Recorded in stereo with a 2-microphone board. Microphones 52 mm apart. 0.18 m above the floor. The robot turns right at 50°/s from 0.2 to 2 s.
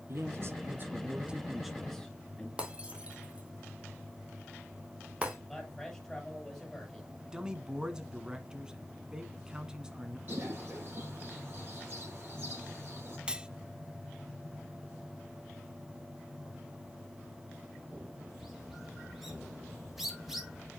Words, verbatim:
Links gibt's verboten punishments. But fresh trouble was averted. Dummy boards of directors and fake accountings are not.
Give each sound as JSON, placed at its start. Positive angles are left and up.
{"t": 0.1, "sound": "a man speaking", "azimuth_deg": -80, "distance_m": 2.0}
{"t": 2.6, "sound": "breaking glass", "side_deg": -25, "distance_m": 1.6}
{"t": 5.5, "sound": "a man speaking", "side_deg": 10, "distance_m": 4.0}
{"t": 7.3, "sound": "a man speaking", "side_deg": -15, "distance_m": 1.3}
{"t": 10.3, "sound": "a bird", "side_deg": -40, "distance_m": 4.5}
{"t": 13.3, "sound": "cutlery clinking", "side_deg": -15, "distance_m": 0.7}
{"t": 18.3, "sound": "a bird", "side_deg": -5, "distance_m": 2.0}